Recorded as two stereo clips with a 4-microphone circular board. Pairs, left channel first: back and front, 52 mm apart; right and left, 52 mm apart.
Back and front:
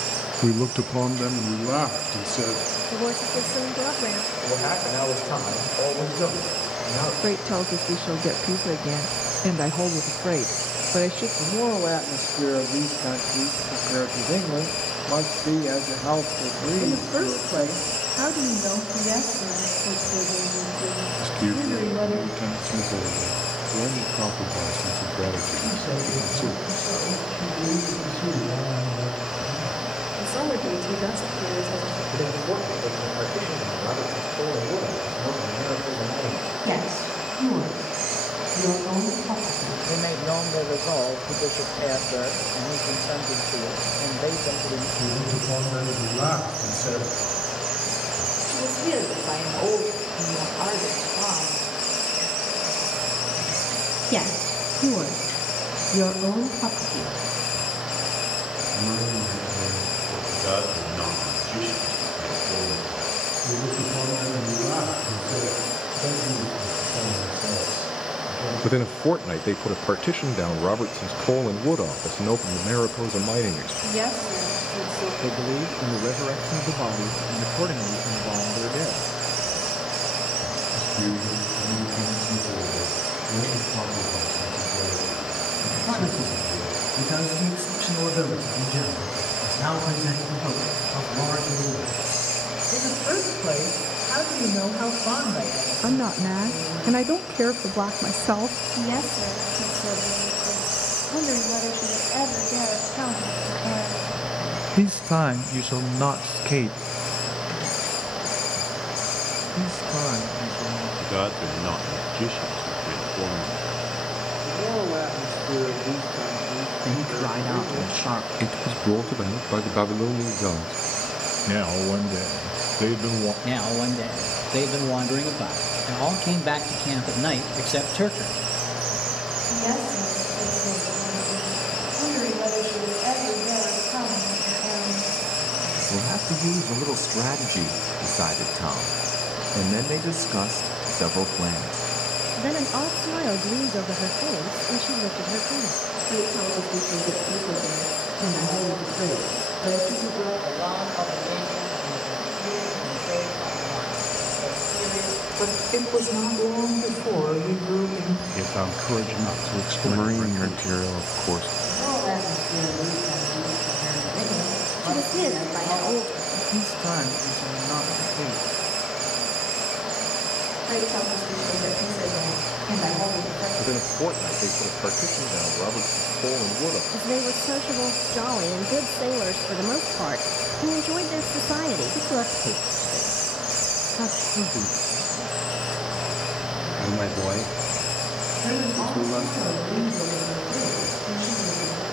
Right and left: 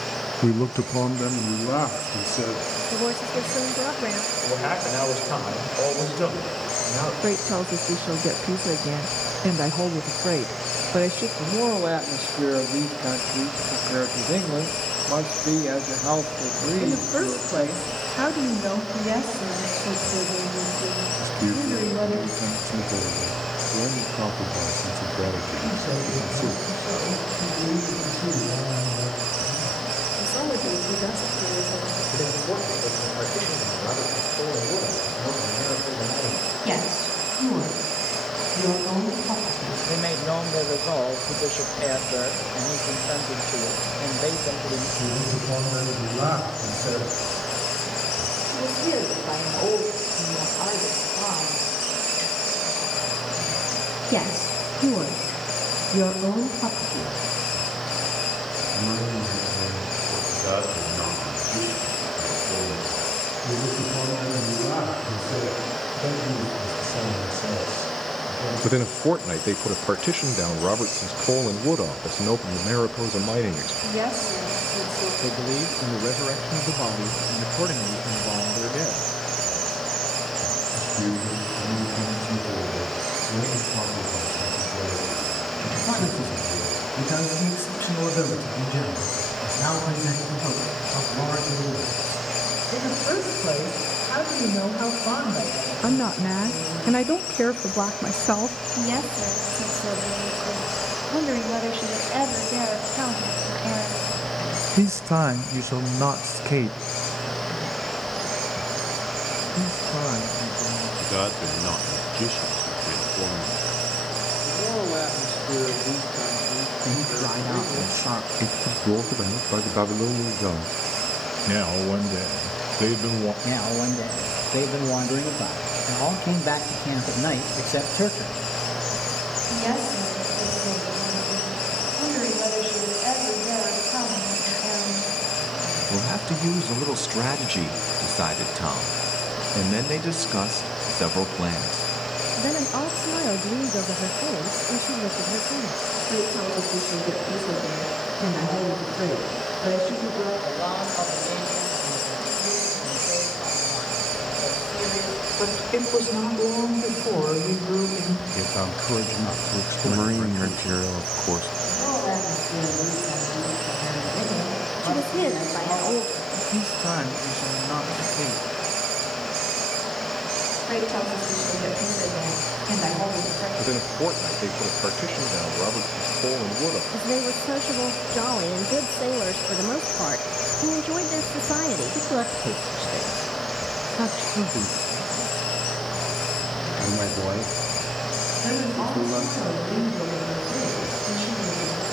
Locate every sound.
0.4 s a man speaking: 50° right, 0.5 m; by 2.7 s 80° right, 2 m
2.9 s a woman speaking: 170° left, 1.0 m
4.3 s a man speaking: straight behind, 4.5 m
7.2 s a woman speaking: 50° left, 0.6 m
11.4 s a man speaking: 155° left, 1.5 m
16.8 s a woman speaking: straight ahead, 2.5 m
18.9 s a woman speaking: 45° left, 3 m
21.2 s a man speaking: 75° left, 1.8 m
25.6 s a man speaking: 115° left, 5.5 m
30.2 s a woman speaking: 75° right, 4 m
32.1 s a man speaking: 25° right, 4 m
36.6 s a woman speaking: 20° left, 7.5 m
39.9 s a man speaking: 165° right, 1.3 m
45.0 s a man speaking: 95° left, 6 m
48.5 s a woman speaking: 60° right, 4.5 m
54.1 s a woman speaking: 110° right, 2.5 m
58.7 s a man speaking: 5° right, 8.5 m
60.3 s a man speaking: 70° left, 7 m
63.4 s a man speaking: 50° right, 6 m
66.0 s a man speaking: 60° left, 6.5 m
68.6 s a man speaking: 150° left, 0.7 m
73.8 s a woman speaking: 75° left, 3 m
75.2 s a man speaking: 10° left, 0.9 m
80.7 s a man speaking: 110° left, 7.5 m
85.9 s a man speaking: 45° right, 6 m
92.7 s a woman speaking: 95° right, 4 m
95.8 s a woman speaking: 20° right, 0.7 m
98.8 s a woman speaking: 155° left, 2.5 m
104.8 s a man speaking: 65° left, 0.8 m
109.5 s a man speaking: 90° right, 1.4 m
111.0 s a man speaking: 5° left, 0.7 m
114.5 s a man speaking: 15° right, 2.5 m
116.8 s a man speaking: 65° left, 1.6 m
118.4 s a man speaking: 100° left, 1.0 m
121.5 s a man speaking: 40° left, 0.9 m
123.4 s a man speaking: 100° right, 1.7 m
129.5 s a woman speaking: 5° left, 9 m
135.9 s a man speaking: 10° left, 1.4 m
142.4 s a woman speaking: 65° right, 0.9 m
146.1 s a woman speaking: 130° left, 9.5 m
150.4 s a man speaking: 30° right, 5 m
155.4 s a woman speaking: 150° right, 4 m
158.3 s a man speaking: 70° right, 1.3 m
159.8 s a man speaking: 130° left, 0.9 m
161.7 s a man speaking: 70° right, 8 m
164.8 s a woman speaking: 45° right, 1.5 m
166.5 s a man speaking: 15° left, 1.5 m
170.7 s a woman speaking: 15° right, 7 m
173.6 s a man speaking: 155° right, 1.0 m
176.9 s a woman speaking: 40° right, 0.6 m
181.9 s a man speaking: 160° left, 1.2 m
186.8 s a man speaking: 95° left, 2 m
188.4 s a woman speaking: 20° left, 8 m